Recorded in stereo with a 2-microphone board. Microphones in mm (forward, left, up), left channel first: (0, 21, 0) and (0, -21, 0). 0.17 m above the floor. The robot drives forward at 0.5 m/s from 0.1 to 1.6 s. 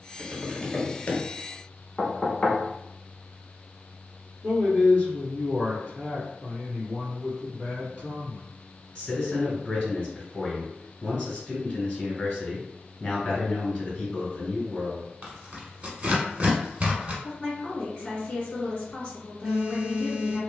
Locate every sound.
0.2 s tapping: 20° left (ahead or behind), 1.3 m; by 1.2 s 30° left (ahead or behind), 0.9 m
2.0 s knocking: 25° left (ahead or behind), 0.9 m
4.4 s a man speaking: 30° left (ahead or behind), 2.0 m
8.9 s a man speaking: 20° left (ahead or behind), 1.5 m
15.2 s tearing paper: 25° right (ahead or behind), 1.0 m
17.2 s a woman speaking: 35° left (ahead or behind), 1.9 m
19.4 s a phone buzzing: 20° right (ahead or behind), 0.6 m